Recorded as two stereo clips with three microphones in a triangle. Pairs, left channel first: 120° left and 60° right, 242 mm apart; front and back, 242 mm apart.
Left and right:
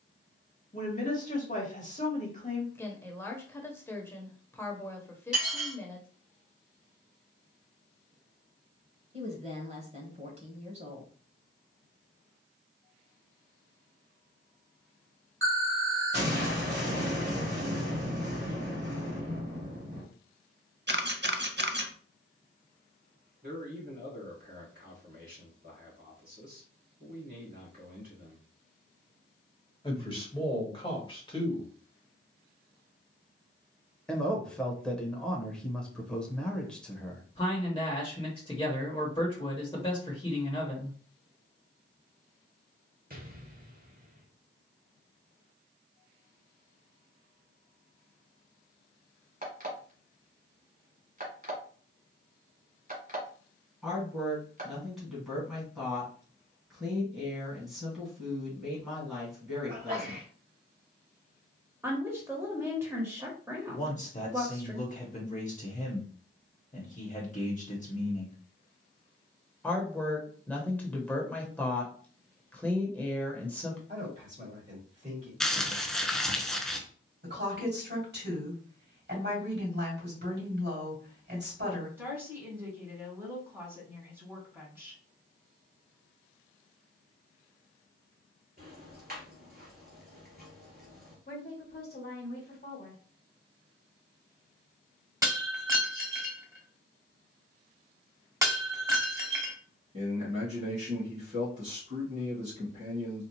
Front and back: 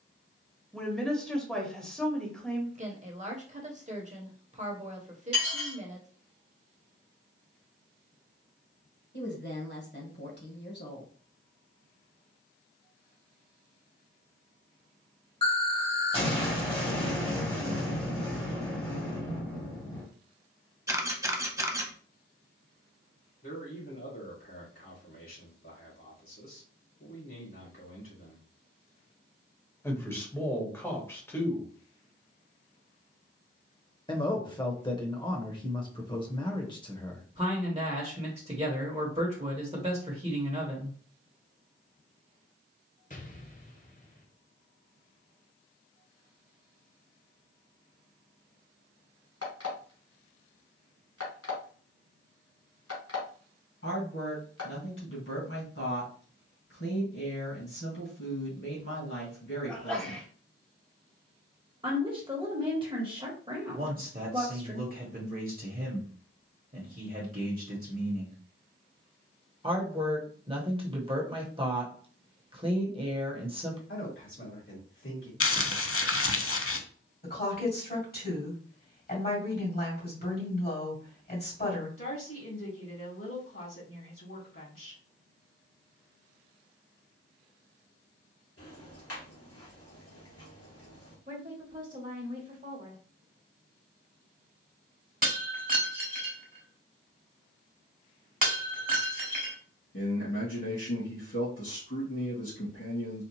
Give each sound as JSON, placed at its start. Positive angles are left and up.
{"t": 0.7, "sound": "a woman speaking", "azimuth_deg": 85, "distance_m": 1.2}
{"t": 2.8, "sound": "a woman speaking", "azimuth_deg": -170, "distance_m": 0.9}
{"t": 5.3, "sound": "dishes clattering", "azimuth_deg": 25, "distance_m": 2.5}
{"t": 9.1, "sound": "a woman speaking", "azimuth_deg": -10, "distance_m": 1.3}
{"t": 15.4, "sound": "an explosion", "azimuth_deg": -55, "distance_m": 1.9}
{"t": 20.9, "sound": "a camera shutter", "azimuth_deg": -105, "distance_m": 0.6}
{"t": 23.4, "sound": "a man speaking", "azimuth_deg": -15, "distance_m": 2.0}
{"t": 29.8, "sound": "a man speaking", "azimuth_deg": 70, "distance_m": 1.3}
{"t": 34.1, "sound": "a man speaking", "azimuth_deg": 40, "distance_m": 0.9}
{"t": 37.4, "sound": "a man speaking", "azimuth_deg": 160, "distance_m": 1.0}
{"t": 43.1, "sound": "an explosion", "azimuth_deg": -35, "distance_m": 0.8}
{"t": 49.4, "sound": "an alarm clock", "azimuth_deg": -5, "distance_m": 1.4}
{"t": 53.8, "sound": "a woman speaking", "azimuth_deg": 30, "distance_m": 2.5}
{"t": 59.7, "sound": "a sneeze", "azimuth_deg": -80, "distance_m": 1.8}
{"t": 61.8, "sound": "a woman speaking", "azimuth_deg": -130, "distance_m": 1.1}
{"t": 63.7, "sound": "a man speaking", "azimuth_deg": 160, "distance_m": 1.0}
{"t": 69.6, "sound": "a woman speaking", "azimuth_deg": -165, "distance_m": 1.0}
{"t": 73.9, "sound": "a man speaking", "azimuth_deg": -10, "distance_m": 2.5}
{"t": 75.4, "sound": "crumpling", "azimuth_deg": 35, "distance_m": 0.5}
{"t": 77.2, "sound": "a woman speaking", "azimuth_deg": -35, "distance_m": 2.0}
{"t": 82.0, "sound": "a woman speaking", "azimuth_deg": 20, "distance_m": 2.5}
{"t": 88.6, "sound": "ticking", "azimuth_deg": -10, "distance_m": 2.0}
{"t": 91.3, "sound": "a woman speaking", "azimuth_deg": 140, "distance_m": 1.2}
{"t": 95.2, "sound": "breaking glass", "azimuth_deg": -135, "distance_m": 1.3}
{"t": 99.9, "sound": "a man speaking", "azimuth_deg": -5, "distance_m": 2.0}